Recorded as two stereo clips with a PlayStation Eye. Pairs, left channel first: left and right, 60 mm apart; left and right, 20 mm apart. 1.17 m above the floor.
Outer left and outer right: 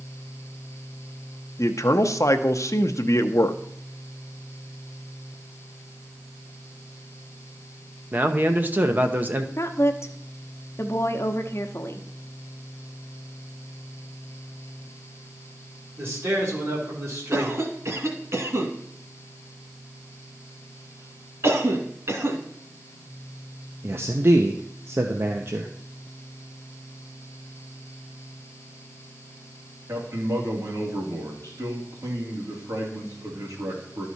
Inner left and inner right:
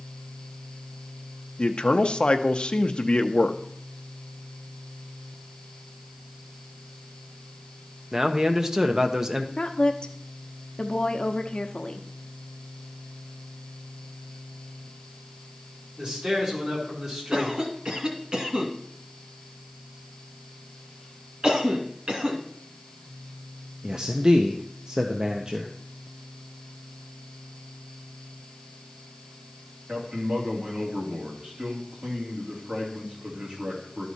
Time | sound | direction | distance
1.6 | a man speaking | 60° left (ahead or behind) | 0.6 m
8.1 | a man speaking | 35° right (ahead or behind) | 0.8 m
9.6 | a woman speaking | 50° left (ahead or behind) | 0.9 m
16.0 | a man speaking | 50° right (ahead or behind) | 3 m
17.3 | a cough | 55° right (ahead or behind) | 2 m
23.8 | a man speaking | 45° right (ahead or behind) | 0.6 m
29.9 | a man speaking | 65° right (ahead or behind) | 2.5 m